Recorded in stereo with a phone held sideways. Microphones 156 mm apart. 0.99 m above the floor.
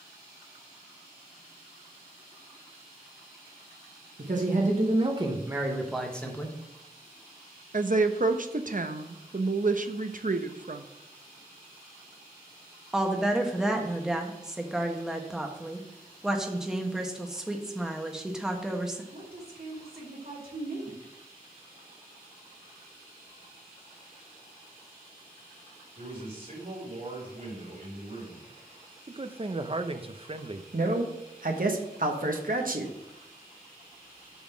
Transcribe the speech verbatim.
Because he had to do the milking, Mary replied simply. As they approached the town, the militia retreated from it. All the better for that, no doubt, said Guardy Led thoughtfully, watching Jane Bristol's sweet smile as she talked over some... What does scandal signify to me? There was a single large window in the room. It's a good thing the Hardings are friendly. No, I guess I'll first scratch you.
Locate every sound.
4.2 s a man speaking: 60° right (ahead or behind), 1.3 m; by 6.6 s 15° left (ahead or behind), 1.5 m
7.7 s a woman speaking: 60° right (ahead or behind), 0.7 m
12.9 s a woman speaking: 5° right (ahead or behind), 1.2 m
19.1 s a woman speaking: 75° right (ahead or behind), 3 m
26.0 s a man speaking: 60° right (ahead or behind), 3 m
29.1 s a man speaking: 35° right (ahead or behind), 0.5 m
30.7 s a man speaking: 60° right (ahead or behind), 1.2 m